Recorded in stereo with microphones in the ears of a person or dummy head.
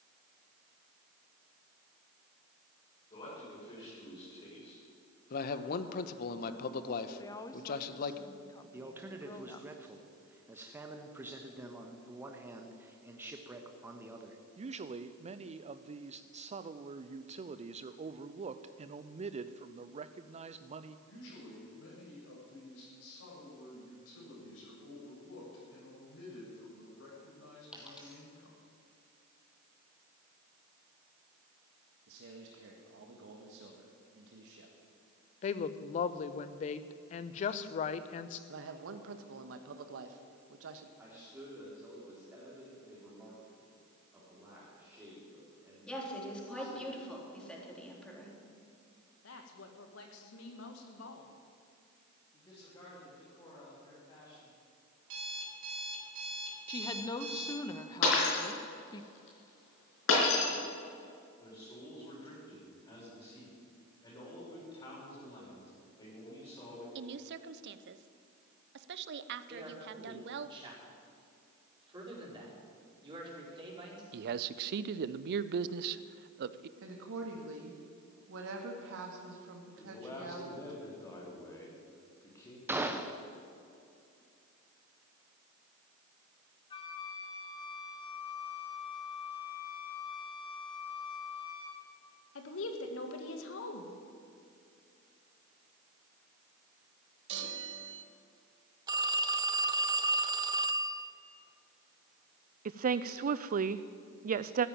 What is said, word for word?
But I have one principle in my public life, which I should like. The alternative was dreadful, as famine presented them on the one hand and shipwreck on the other. Usually, many of these subtler utilities are overlooked and omitted from the recognized money. Usually, many of these subtler utilities are overlooked and omitted from the recognized money income. The sailors carried all the gold and silver into the ship. They look lovely when baked, and just right, and... and I have one principle in my public life, which I should... I stood until it was evident that they were marked a black shape of envy. Yes, it is quite beautiful, he said to the emperor. That's what perplexes me most of all. He disregarded the decorum of their fashion. She had no sooner, however, he... Their souls were drifted as the sea, and all good towns and lands they only saw in... in new circumstances, especially after you have done well. Shackled. Further than that, you are to repay by... He has succeeded in the mere business of... And accordingly, whatever passes from perpetuality... The last dead had died away. The king... I believe that nobody is home. It sank swiftly, yet steadily.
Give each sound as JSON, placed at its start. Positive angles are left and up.
{"t": 3.1, "sound": "a man speaking", "side_deg": 25, "distance_m": 6.5}
{"t": 5.3, "sound": "a man speaking", "side_deg": 55, "distance_m": 1.1}
{"t": 7.2, "sound": "a woman speaking", "side_deg": 20, "distance_m": 1.1}
{"t": 8.7, "sound": "a man speaking", "side_deg": -15, "distance_m": 1.2}
{"t": 14.6, "sound": "a man speaking", "side_deg": -35, "distance_m": 0.5}
{"t": 21.1, "sound": "a man speaking", "side_deg": 85, "distance_m": 7.0}
{"t": 27.7, "sound": "a dropped coin", "side_deg": 0, "distance_m": 2.5}
{"t": 32.1, "sound": "a man speaking", "side_deg": -75, "distance_m": 1.7}
{"t": 35.4, "sound": "a woman speaking", "side_deg": 50, "distance_m": 0.6}
{"t": 38.5, "sound": "a man speaking", "side_deg": -75, "distance_m": 1.4}
{"t": 41.0, "sound": "a man speaking", "side_deg": -10, "distance_m": 3.5}
{"t": 45.9, "sound": "a woman speaking", "side_deg": 10, "distance_m": 3.5}
{"t": 49.2, "sound": "a woman speaking", "side_deg": 70, "distance_m": 2.0}
{"t": 52.3, "sound": "a man speaking", "side_deg": 20, "distance_m": 3.5}
{"t": 55.0, "sound": "an alarm clock", "side_deg": -75, "distance_m": 4.0}
{"t": 56.7, "sound": "a woman speaking", "side_deg": 30, "distance_m": 1.0}
{"t": 58.0, "sound": "breaking glass", "side_deg": 75, "distance_m": 4.5}
{"t": 61.4, "sound": "a man speaking", "side_deg": 25, "distance_m": 7.0}
{"t": 67.0, "sound": "a woman speaking", "side_deg": -65, "distance_m": 0.8}
{"t": 69.5, "sound": "a man speaking", "side_deg": -25, "distance_m": 5.0}
{"t": 74.1, "sound": "a man speaking", "side_deg": -60, "distance_m": 0.5}
{"t": 76.8, "sound": "a woman speaking", "side_deg": -75, "distance_m": 1.9}
{"t": 79.8, "sound": "a man speaking", "side_deg": 15, "distance_m": 3.5}
{"t": 82.7, "sound": "a gunshot", "side_deg": -10, "distance_m": 1.0}
{"t": 86.7, "sound": "a flute", "side_deg": 25, "distance_m": 1.8}
{"t": 92.3, "sound": "a woman speaking", "side_deg": 80, "distance_m": 1.9}
{"t": 97.3, "sound": "a chime", "side_deg": -65, "distance_m": 1.3}
{"t": 98.9, "sound": "a phone ringing", "side_deg": -25, "distance_m": 0.6}
{"t": 102.7, "sound": "a woman speaking", "side_deg": -45, "distance_m": 0.5}